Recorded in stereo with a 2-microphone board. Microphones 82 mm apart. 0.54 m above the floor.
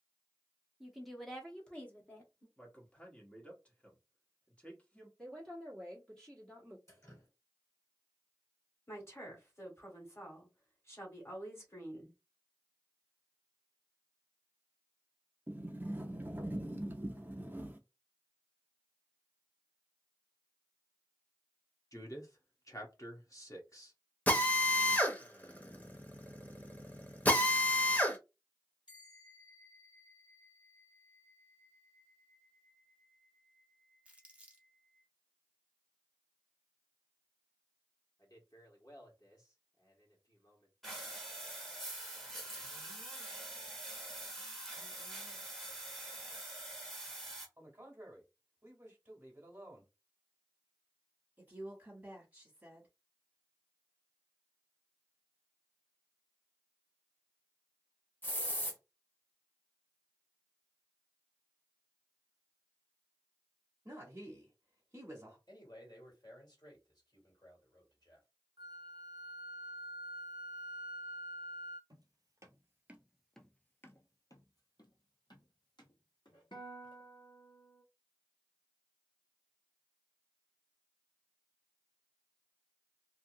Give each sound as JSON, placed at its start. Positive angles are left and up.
{"t": 0.8, "sound": "a woman speaking", "side_deg": -5, "distance_m": 1.1}
{"t": 2.6, "sound": "a man speaking", "side_deg": 15, "distance_m": 1.2}
{"t": 5.2, "sound": "a woman speaking", "side_deg": 10, "distance_m": 1.3}
{"t": 6.9, "sound": "dripping", "side_deg": 35, "distance_m": 1.5}
{"t": 8.9, "sound": "a woman speaking", "side_deg": 35, "distance_m": 1.5}
{"t": 15.5, "sound": "a sliding door", "side_deg": -20, "distance_m": 0.5}
{"t": 21.9, "sound": "a man speaking", "side_deg": 45, "distance_m": 0.9}
{"t": 24.3, "sound": "a drill", "side_deg": 20, "distance_m": 0.7}
{"t": 28.9, "sound": "a bell", "side_deg": 65, "distance_m": 2.0}
{"t": 34.0, "sound": "crumpling", "side_deg": -15, "distance_m": 0.9}
{"t": 38.2, "sound": "a man speaking", "side_deg": 45, "distance_m": 1.5}
{"t": 40.8, "sound": "breathing", "side_deg": 5, "distance_m": 1.2}
{"t": 47.6, "sound": "a man speaking", "side_deg": -25, "distance_m": 1.4}
{"t": 51.4, "sound": "a woman speaking", "side_deg": -20, "distance_m": 1.3}
{"t": 58.2, "sound": "a hiss", "side_deg": 20, "distance_m": 1.0}
{"t": 63.9, "sound": "a woman speaking", "side_deg": -30, "distance_m": 1.0}
{"t": 65.5, "sound": "a man speaking", "side_deg": 60, "distance_m": 2.0}
{"t": 68.6, "sound": "a flute", "side_deg": -65, "distance_m": 0.6}
{"t": 71.9, "sound": "footsteps", "side_deg": -55, "distance_m": 0.8}
{"t": 76.5, "sound": "a guitar", "side_deg": 80, "distance_m": 1.3}